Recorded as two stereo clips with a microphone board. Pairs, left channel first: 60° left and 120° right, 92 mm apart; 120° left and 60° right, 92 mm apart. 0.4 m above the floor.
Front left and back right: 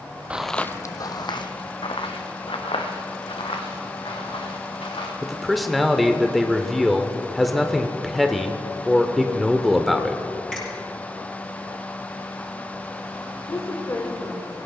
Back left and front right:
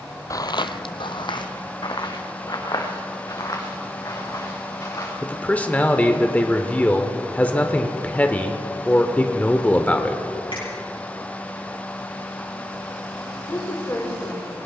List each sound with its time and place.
0.3 s footsteps: 165° left, 0.6 m; by 5.1 s 70° left, 5 m
5.2 s a man speaking: 150° left, 0.8 m
10.5 s a finger snap: 145° left, 7 m
13.5 s a woman speaking: 90° left, 1.8 m